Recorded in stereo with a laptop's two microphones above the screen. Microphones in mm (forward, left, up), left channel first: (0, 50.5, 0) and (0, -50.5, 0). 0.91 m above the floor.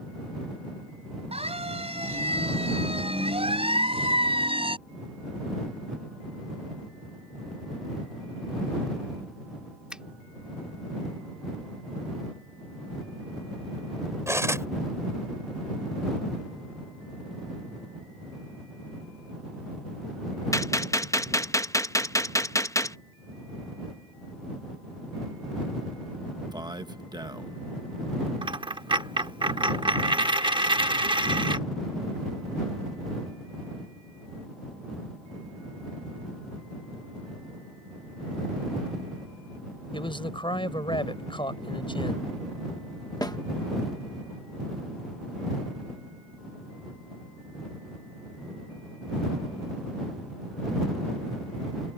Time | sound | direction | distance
1.3 | a siren | 85° right | ?
9.9 | a finger snap | 10° right (ahead or behind) | ?
14.3 | cutlery clinking | 30° right (ahead or behind) | ?
20.5 | a gunshot | 30° left (ahead or behind) | ?
26.5 | a man speaking | 45° right (ahead or behind) | ?
28.4 | a dropped coin | 50° right (ahead or behind) | ?
39.9 | a man speaking | 55° left (ahead or behind) | ?
43.2 | a snare drum | 40° left (ahead or behind) | ?